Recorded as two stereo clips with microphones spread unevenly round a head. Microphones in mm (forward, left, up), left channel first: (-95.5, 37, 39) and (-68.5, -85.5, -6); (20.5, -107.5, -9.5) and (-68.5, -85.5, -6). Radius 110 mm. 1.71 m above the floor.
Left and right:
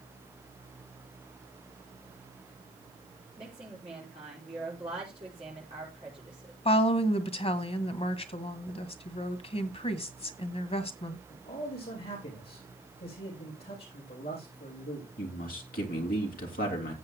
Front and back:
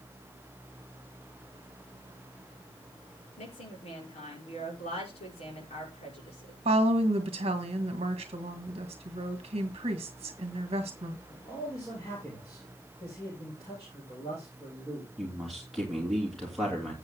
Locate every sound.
3.4 s a woman speaking: 10° right, 5.5 m
6.7 s a woman speaking: 130° left, 1.5 m
11.3 s a man speaking: 60° left, 7 m
15.2 s a man speaking: 75° left, 2.5 m